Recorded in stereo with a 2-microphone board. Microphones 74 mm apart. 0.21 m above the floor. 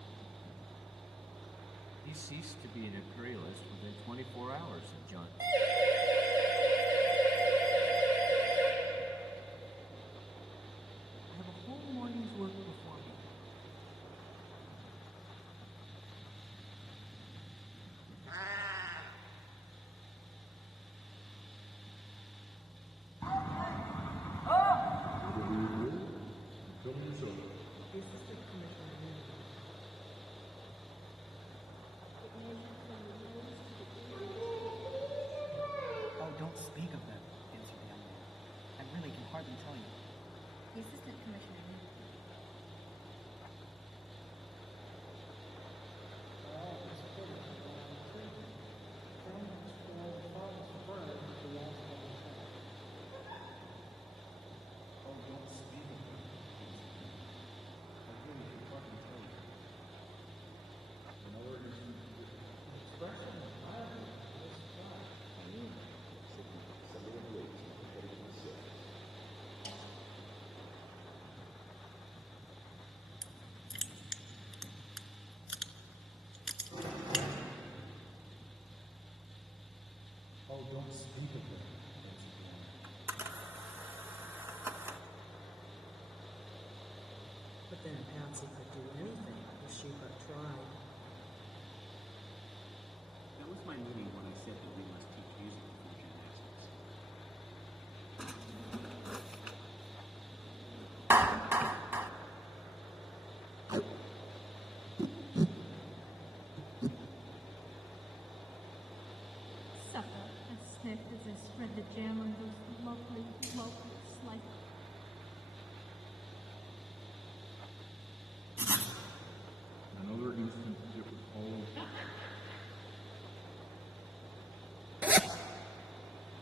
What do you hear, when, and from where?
2.0 s a man speaking: 35° right (ahead or behind), 1.2 m
5.4 s a siren: 40° right (ahead or behind), 5.5 m; by 8.7 s 50° right (ahead or behind), 8 m
11.3 s a woman speaking: 35° right (ahead or behind), 2.0 m
18.3 s a cat meowing: 45° right (ahead or behind), 1.2 m
23.2 s a shout: 30° left (ahead or behind), 1.4 m
25.1 s a man speaking: 50° right (ahead or behind), 3 m
27.9 s a woman speaking: 25° left (ahead or behind), 1.5 m
32.2 s a woman speaking: 30° right (ahead or behind), 4.5 m
34.1 s singing: 5° left (ahead or behind), 6.5 m
36.2 s a man speaking: 20° right (ahead or behind), 1.0 m
40.7 s a woman speaking: 15° right (ahead or behind), 1.5 m
46.4 s a man speaking: 10° right (ahead or behind), 6.5 m
53.1 s a giggle: 50° right (ahead or behind), 7.5 m
55.0 s a man speaking: 20° right (ahead or behind), 5.5 m
61.2 s a man speaking: 75° right (ahead or behind), 5.5 m
62.7 s a man speaking: 75° right (ahead or behind), 6 m
65.4 s a man speaking: 50° right (ahead or behind), 3.5 m
66.8 s a man speaking: 15° right (ahead or behind), 2.5 m
69.7 s a snare drum: 15° left (ahead or behind), 4 m
73.2 s crushing: 5° left (ahead or behind), 1.1 m
76.7 s a rattle: 80° right, 7 m
80.5 s a man speaking: 65° right (ahead or behind), 4.5 m
82.8 s a camera shutter: 35° right (ahead or behind), 1.2 m
87.7 s a woman speaking: 10° right (ahead or behind), 2.5 m
93.4 s a man speaking: 25° right (ahead or behind), 2 m
98.2 s a drawer: 5° right (ahead or behind), 0.9 m
101.1 s a clap: 30° right (ahead or behind), 0.9 m
103.7 s tape being pulled: 50° right (ahead or behind), 1.0 m
109.8 s a woman speaking: 25° right (ahead or behind), 1.7 m
113.4 s frying: 35° right (ahead or behind), 4.5 m
118.6 s writing: 30° right (ahead or behind), 1.9 m
119.9 s a man speaking: 45° right (ahead or behind), 1.4 m
121.8 s laughter: 20° right (ahead or behind), 5 m
125.0 s a zipper: 25° right (ahead or behind), 1.1 m